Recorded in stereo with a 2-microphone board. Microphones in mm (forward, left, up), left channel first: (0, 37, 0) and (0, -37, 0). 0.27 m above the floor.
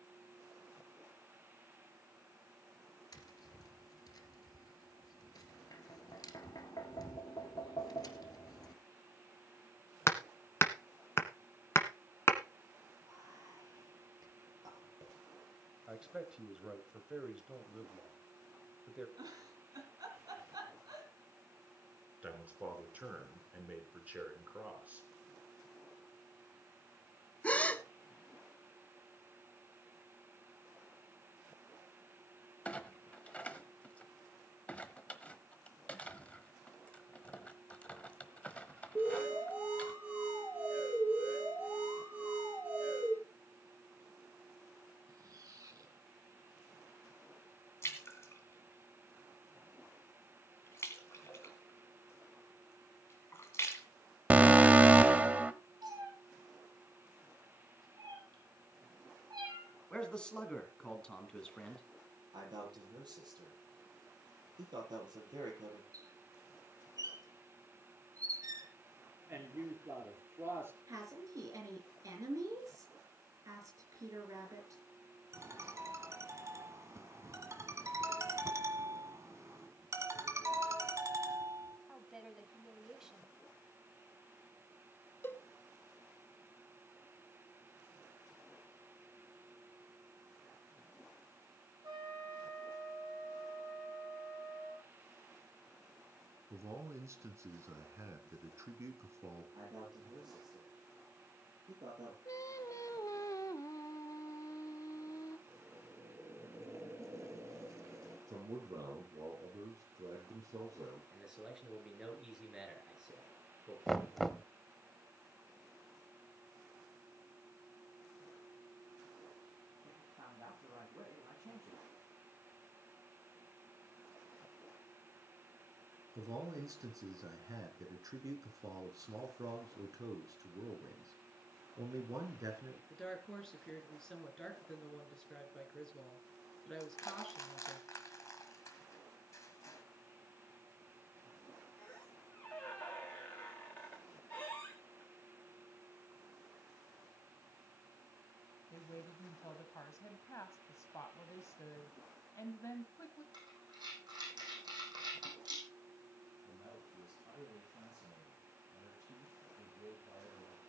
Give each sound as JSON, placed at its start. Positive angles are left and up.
{"t": 3.1, "sound": "tapping", "side_deg": 65, "distance_m": 1.5}
{"t": 10.1, "sound": "hammering", "side_deg": 35, "distance_m": 1.2}
{"t": 13.0, "sound": "whispering", "side_deg": -65, "distance_m": 6.0}
{"t": 15.9, "sound": "a man speaking", "side_deg": -10, "distance_m": 1.7}
{"t": 19.2, "sound": "a giggle", "side_deg": -65, "distance_m": 3.0}
{"t": 22.2, "sound": "a man speaking", "side_deg": -20, "distance_m": 4.0}
{"t": 27.4, "sound": "a gasp", "side_deg": 20, "distance_m": 0.6}
{"t": 32.6, "sound": "a clunk", "side_deg": 20, "distance_m": 1.0}
{"t": 39.0, "sound": "an alarm", "side_deg": -20, "distance_m": 3.5}
{"t": 45.1, "sound": "a squeak", "side_deg": -55, "distance_m": 1.9}
{"t": 47.8, "sound": "a splash", "side_deg": 40, "distance_m": 2.0}
{"t": 54.3, "sound": "an alarm", "side_deg": -20, "distance_m": 0.7}
{"t": 55.8, "sound": "a cat meowing", "side_deg": -75, "distance_m": 5.5}
{"t": 59.9, "sound": "a man speaking", "side_deg": 10, "distance_m": 2.5}
{"t": 62.3, "sound": "a man speaking", "side_deg": -80, "distance_m": 6.0}
{"t": 65.9, "sound": "a squeak", "side_deg": -55, "distance_m": 1.6}
{"t": 69.3, "sound": "a man speaking", "side_deg": -35, "distance_m": 4.0}
{"t": 70.9, "sound": "a woman speaking", "side_deg": -50, "distance_m": 4.0}
{"t": 75.3, "sound": "a ringtone", "side_deg": -45, "distance_m": 1.7}
{"t": 81.9, "sound": "a woman speaking", "side_deg": -10, "distance_m": 1.8}
{"t": 85.2, "sound": "a cowbell", "side_deg": 30, "distance_m": 0.7}
{"t": 91.8, "sound": "a trumpet", "side_deg": -60, "distance_m": 8.5}
{"t": 96.5, "sound": "a man speaking", "side_deg": -40, "distance_m": 2.0}
{"t": 99.5, "sound": "a man speaking", "side_deg": -80, "distance_m": 7.5}
{"t": 102.2, "sound": "singing", "side_deg": 50, "distance_m": 0.6}
{"t": 105.5, "sound": "boiling", "side_deg": -50, "distance_m": 4.0}
{"t": 108.3, "sound": "a man speaking", "side_deg": -65, "distance_m": 4.0}
{"t": 111.1, "sound": "a man speaking", "side_deg": -10, "distance_m": 5.0}
{"t": 113.9, "sound": "knocking", "side_deg": 0, "distance_m": 0.7}
{"t": 119.8, "sound": "a man speaking", "side_deg": -50, "distance_m": 8.0}
{"t": 126.2, "sound": "a man speaking", "side_deg": -55, "distance_m": 3.5}
{"t": 132.9, "sound": "a woman speaking", "side_deg": 10, "distance_m": 4.0}
{"t": 136.8, "sound": "crushing", "side_deg": 45, "distance_m": 1.7}
{"t": 141.8, "sound": "a squeak", "side_deg": 25, "distance_m": 4.5}
{"t": 148.7, "sound": "a woman speaking", "side_deg": 45, "distance_m": 1.2}
{"t": 153.3, "sound": "breathing", "side_deg": -85, "distance_m": 5.5}
{"t": 156.4, "sound": "a man speaking", "side_deg": -55, "distance_m": 7.5}